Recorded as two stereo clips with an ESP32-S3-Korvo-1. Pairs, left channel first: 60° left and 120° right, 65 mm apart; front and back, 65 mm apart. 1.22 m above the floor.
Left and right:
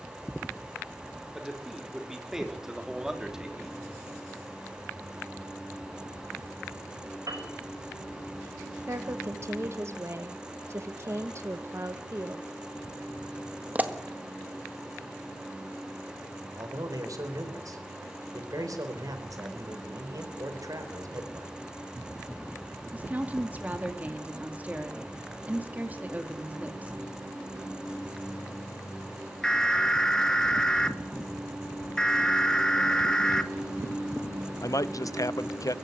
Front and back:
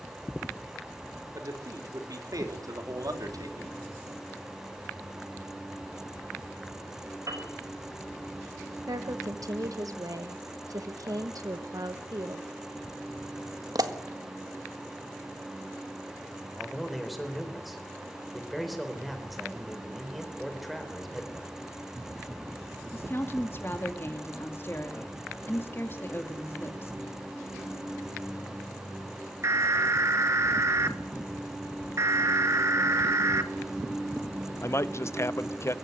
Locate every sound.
1.3 s a man speaking: 155° left, 4.5 m; by 3.7 s 160° left, 3 m
7.3 s a piano: 150° right, 5.5 m
8.9 s a woman speaking: 165° right, 1.7 m
13.8 s a pop: 175° left, 1.6 m
16.6 s a man speaking: 90° right, 4 m
22.9 s a woman speaking: 55° right, 2 m
29.4 s an alarm: 140° left, 1.5 m
34.6 s a man speaking: 40° left, 0.7 m